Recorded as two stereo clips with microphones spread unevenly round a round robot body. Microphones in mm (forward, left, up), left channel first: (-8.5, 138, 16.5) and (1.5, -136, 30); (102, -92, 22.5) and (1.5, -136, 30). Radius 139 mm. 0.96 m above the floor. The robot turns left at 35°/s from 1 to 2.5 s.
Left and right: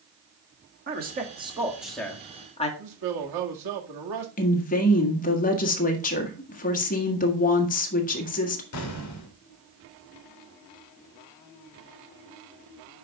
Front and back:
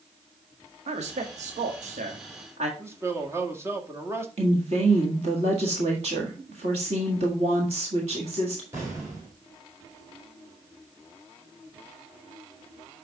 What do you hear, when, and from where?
0.9 s a man speaking: 145° right, 1.7 m; by 2.7 s 160° left, 1.7 m
2.8 s a man speaking: 90° right, 1.8 m
4.4 s a woman speaking: 155° left, 1.5 m
8.7 s an explosion: 125° left, 1.8 m